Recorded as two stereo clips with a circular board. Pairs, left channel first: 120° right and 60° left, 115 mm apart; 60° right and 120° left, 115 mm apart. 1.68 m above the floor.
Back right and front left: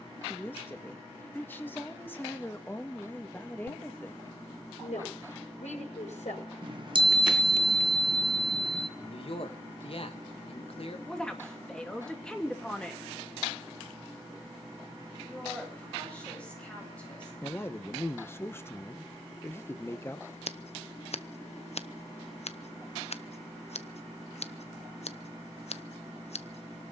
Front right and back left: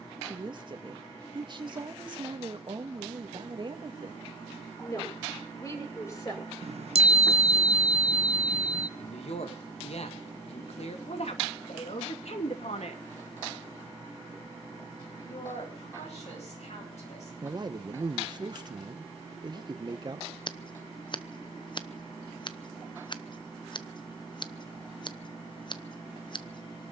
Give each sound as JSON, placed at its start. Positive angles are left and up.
{"t": 0.3, "sound": "a woman speaking", "azimuth_deg": 165, "distance_m": 2.5}
{"t": 4.8, "sound": "a woman speaking", "azimuth_deg": -120, "distance_m": 7.5}
{"t": 6.6, "sound": "a chime", "azimuth_deg": 100, "distance_m": 1.0}
{"t": 9.0, "sound": "a man speaking", "azimuth_deg": -85, "distance_m": 2.5}
{"t": 11.1, "sound": "a woman speaking", "azimuth_deg": -40, "distance_m": 2.5}
{"t": 15.2, "sound": "a woman speaking", "azimuth_deg": -40, "distance_m": 9.5}
{"t": 17.4, "sound": "a man speaking", "azimuth_deg": 170, "distance_m": 1.5}
{"t": 20.5, "sound": "scissors", "azimuth_deg": -105, "distance_m": 0.8}